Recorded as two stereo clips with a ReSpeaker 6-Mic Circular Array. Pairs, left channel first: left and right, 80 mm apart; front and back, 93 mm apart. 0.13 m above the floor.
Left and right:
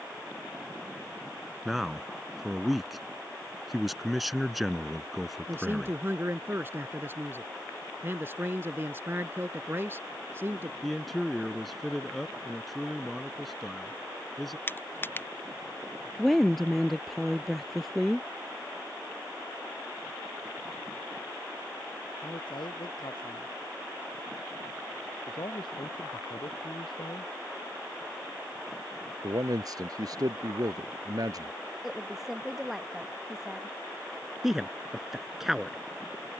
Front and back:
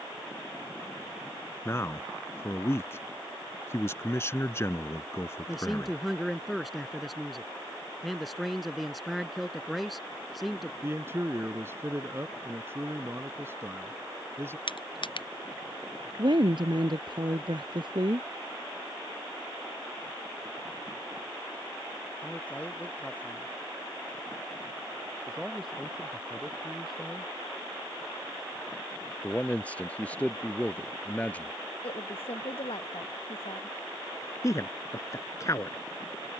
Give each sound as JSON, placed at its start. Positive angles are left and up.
{"t": 1.6, "sound": "a man speaking", "azimuth_deg": 0}
{"t": 5.5, "sound": "a man speaking", "azimuth_deg": -90}
{"t": 10.8, "sound": "a man speaking", "azimuth_deg": 180}
{"t": 14.7, "sound": "crushing", "azimuth_deg": 25}
{"t": 16.2, "sound": "a woman speaking", "azimuth_deg": 180}
{"t": 22.2, "sound": "a man speaking", "azimuth_deg": 75}
{"t": 25.3, "sound": "a man speaking", "azimuth_deg": 90}
{"t": 29.2, "sound": "a man speaking", "azimuth_deg": -70}
{"t": 31.8, "sound": "a woman speaking", "azimuth_deg": -5}
{"t": 34.4, "sound": "a man speaking", "azimuth_deg": -5}